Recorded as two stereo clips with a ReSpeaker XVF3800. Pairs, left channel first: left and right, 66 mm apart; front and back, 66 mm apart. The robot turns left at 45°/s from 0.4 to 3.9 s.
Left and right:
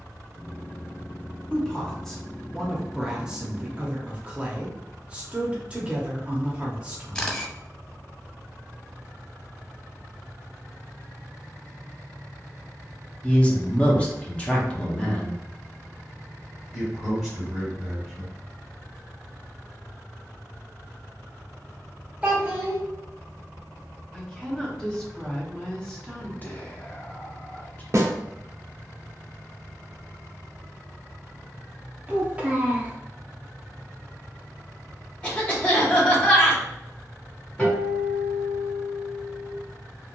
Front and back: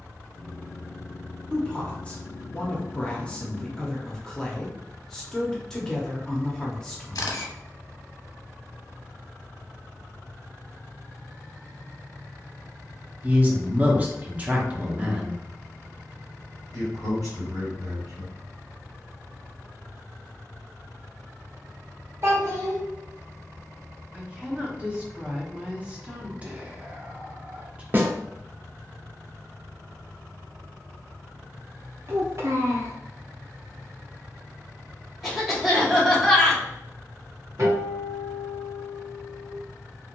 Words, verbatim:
Two pots, one of brass and the other of clay, stood together on the hearthstone. He is a most intractable man. He approached the great headsman. I cannot describe my astonishment.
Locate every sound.
1.5 s a woman speaking: 45° left, 0.7 m; by 7.3 s 60° right, 0.7 m
7.2 s a camera shutter: 15° left, 0.6 m
13.2 s a man speaking: 140° left, 0.7 m
16.7 s a man speaking: 175° right, 2.0 m
22.2 s a child speaking: 155° right, 1.1 m
24.1 s a woman speaking: 150° left, 0.9 m
26.4 s whispering: 125° left, 0.7 m
27.9 s a snare drum: 125° right, 0.5 m
32.1 s a child speaking: 155° right, 0.9 m
35.2 s a cough: 95° left, 0.9 m
37.6 s a guitar: 160° left, 1.4 m